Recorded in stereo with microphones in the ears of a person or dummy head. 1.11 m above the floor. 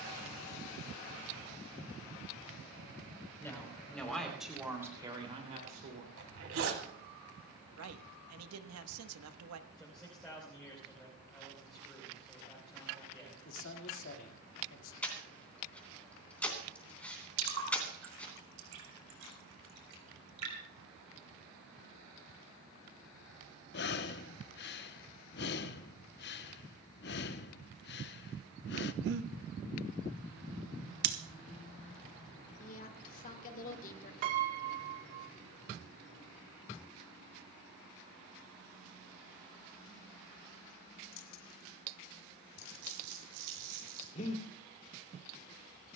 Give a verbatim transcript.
No, no, I have two arms, Carrie, and I'm half a sword. Right, and he didn't have sense enough to what? It took six thousand years for the elements to screw, so we have to turn it again. The sun was setting. It's Mm.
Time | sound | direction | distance
3.4 | a woman speaking | 15° left (ahead or behind) | 4 m
6.2 | a zipper | 65° right (ahead or behind) | 2.5 m
7.8 | a man speaking | 85° right | 1.1 m
9.7 | a man speaking | 5° left (ahead or behind) | 4 m
13.4 | a man speaking | 65° left (ahead or behind) | 2.0 m
15.0 | breathing | 10° left (ahead or behind) | 3.5 m
17.4 | a splash | 80° right | 4 m
23.7 | breathing | 50° left (ahead or behind) | 0.8 m
29.0 | breathing | 60° right (ahead or behind) | 0.8 m
31.0 | scissors | 50° right (ahead or behind) | 0.8 m
32.6 | a woman speaking | 45° left (ahead or behind) | 1.8 m
34.2 | a piano | 45° right (ahead or behind) | 1.3 m
41.1 | keys jangling | 85° left | 2.5 m
42.8 | crumpling | 70° right (ahead or behind) | 10 m
44.1 | breathing | 45° left (ahead or behind) | 2.5 m